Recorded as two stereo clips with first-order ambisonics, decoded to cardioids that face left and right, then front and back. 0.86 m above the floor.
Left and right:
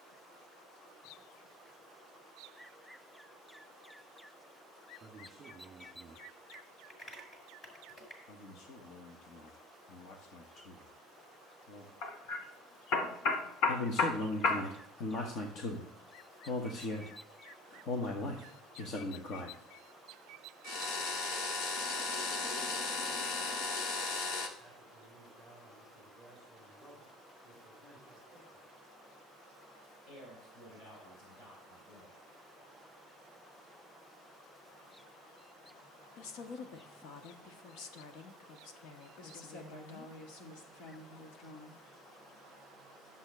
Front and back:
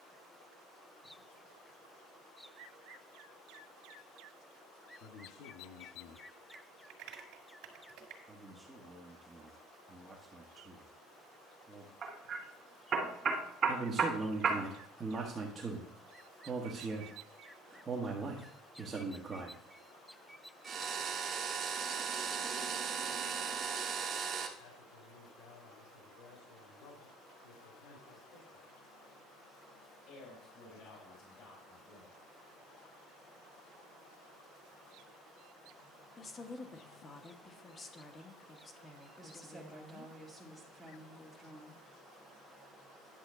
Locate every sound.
5.0 s a man speaking: 15° right, 1.8 m
6.5 s typing on a keyboard: 155° left, 2 m
8.3 s a man speaking: 105° left, 1.4 m
12.0 s hammering: 120° left, 1.7 m
13.7 s a man speaking: 115° left, 1.2 m
20.6 s a drill: 120° left, 1.4 m
24.6 s a man speaking: 10° left, 2.5 m
30.1 s a man speaking: 45° left, 3.5 m
36.2 s a woman speaking: 70° left, 1.2 m
39.2 s a woman speaking: 90° left, 2 m